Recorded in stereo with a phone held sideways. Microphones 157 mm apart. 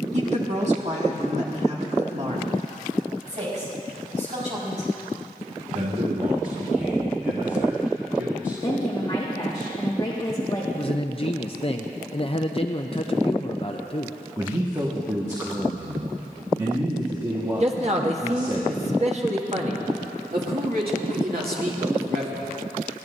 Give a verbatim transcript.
Keep the girls quiet and let me have a good lark. Six. Still chocolate. That belongs to King and the third. Then came a mighty crash and a great blaze of light. It was an ingenious thing, and it had a genuine touch of humor about it, too. When he felt the birds scoring, and knew that they was... Just now, they seemed especially funny. Of whom, Richard, we cannot speak of the reverend.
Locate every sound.
0.1 s a woman speaking: 45° right (ahead or behind), 2 m
3.3 s a woman speaking: 50° right (ahead or behind), 5 m
5.7 s a man speaking: 55° right (ahead or behind), 2 m
8.6 s a woman speaking: 25° left (ahead or behind), 2 m
10.8 s a man speaking: 40° left (ahead or behind), 0.5 m
14.4 s a man speaking: 25° right (ahead or behind), 1.5 m
17.6 s a man speaking: 45° right (ahead or behind), 1.4 m
20.3 s a man speaking: 75° right (ahead or behind), 2.5 m